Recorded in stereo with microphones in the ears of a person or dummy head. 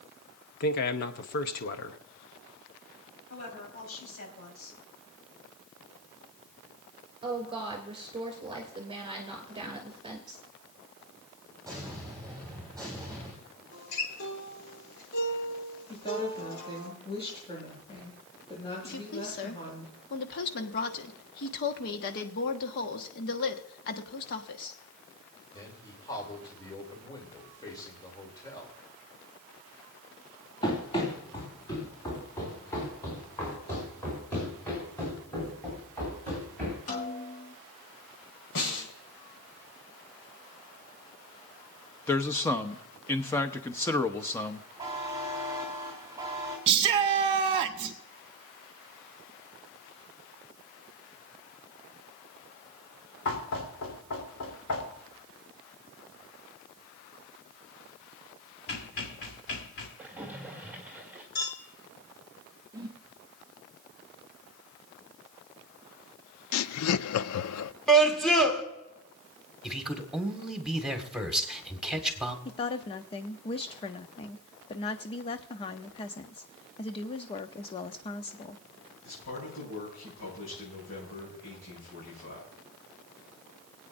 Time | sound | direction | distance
0.6 | a man speaking | 50° left (ahead or behind) | 0.9 m
3.3 | a woman speaking | 65° left (ahead or behind) | 4 m
7.2 | a woman speaking | 25° right (ahead or behind) | 2.5 m
11.7 | an explosion | 15° right (ahead or behind) | 6.5 m
13.7 | a guitar | 70° left (ahead or behind) | 7.5 m
15.9 | a woman speaking | 30° left (ahead or behind) | 9 m
18.8 | a woman speaking | 55° left (ahead or behind) | 1.4 m
25.5 | a man speaking | 20° left (ahead or behind) | 3 m
30.6 | running footsteps | 25° left (ahead or behind) | 3.5 m
36.9 | a snare drum | 45° left (ahead or behind) | 1.6 m
38.5 | a snare drum | 70° left (ahead or behind) | 6.5 m
42.1 | a man speaking | 15° left (ahead or behind) | 0.9 m
44.8 | a buzzer | 15° right (ahead or behind) | 3 m
46.7 | a shout | 30° right (ahead or behind) | 0.5 m
53.2 | knocking | 70° left (ahead or behind) | 3 m
60.0 | a splash | 5° right (ahead or behind) | 2 m
61.4 | a clink | 60° left (ahead or behind) | 2 m
62.7 | a whoosh | 20° right (ahead or behind) | 0.8 m
66.5 | laughter | 90° left | 0.5 m
67.9 | a scream | 5° left (ahead or behind) | 1.5 m
69.6 | a man speaking | 5° right (ahead or behind) | 1.7 m
72.5 | a woman speaking | 30° left (ahead or behind) | 0.7 m
79.0 | a man speaking | 45° left (ahead or behind) | 8 m